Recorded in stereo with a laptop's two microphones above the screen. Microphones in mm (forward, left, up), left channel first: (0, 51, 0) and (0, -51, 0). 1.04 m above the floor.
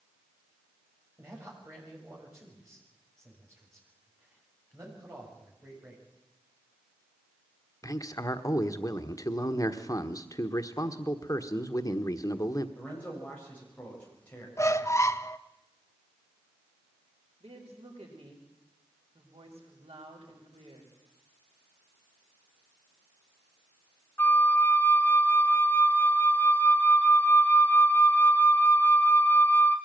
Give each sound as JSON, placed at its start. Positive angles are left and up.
{"t": 1.2, "sound": "a man speaking", "side_deg": -30, "distance_m": 6.5}
{"t": 7.8, "sound": "a man speaking", "side_deg": 35, "distance_m": 1.3}
{"t": 12.8, "sound": "a man speaking", "side_deg": 15, "distance_m": 6.0}
{"t": 14.6, "sound": "a squeak", "side_deg": 30, "distance_m": 0.5}
{"t": 17.4, "sound": "a woman speaking", "side_deg": -80, "distance_m": 4.5}
{"t": 24.2, "sound": "a flute", "side_deg": 20, "distance_m": 1.1}